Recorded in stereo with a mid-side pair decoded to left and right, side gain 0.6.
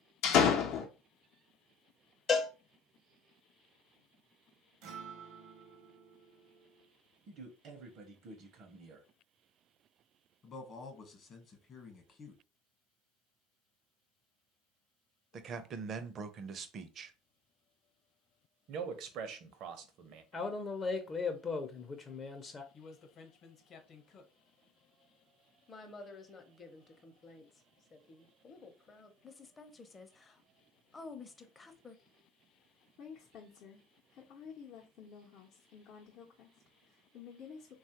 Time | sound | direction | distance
0.2 | a door slam | 70° left | 0.7 m
2.3 | a cowbell | 30° left | 0.6 m
4.8 | a guitar | 60° right | 0.7 m
7.3 | a man speaking | 65° right | 0.7 m
10.4 | a man speaking | 40° left | 1.1 m
15.3 | a man speaking | 45° right | 0.5 m
18.7 | a man speaking | 65° right | 0.6 m
20.3 | a man speaking | 30° left | 0.6 m
22.7 | a man speaking | 50° left | 1.0 m
25.7 | a woman speaking | 30° left | 0.7 m
29.2 | a woman speaking | 20° left | 0.6 m
33.0 | a woman speaking | 60° left | 0.7 m